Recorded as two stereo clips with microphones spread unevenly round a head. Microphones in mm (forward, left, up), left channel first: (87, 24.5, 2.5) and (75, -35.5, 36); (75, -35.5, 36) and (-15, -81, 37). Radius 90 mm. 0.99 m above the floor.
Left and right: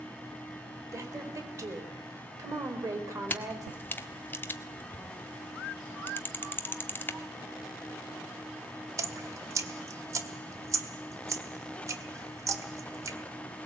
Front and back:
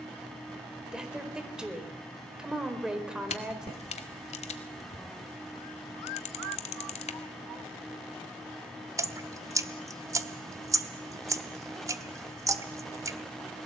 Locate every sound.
0.9 s a woman speaking: 70° right, 4.5 m
3.3 s a camera shutter: 20° left, 1.7 m
9.0 s dripping: 95° right, 1.3 m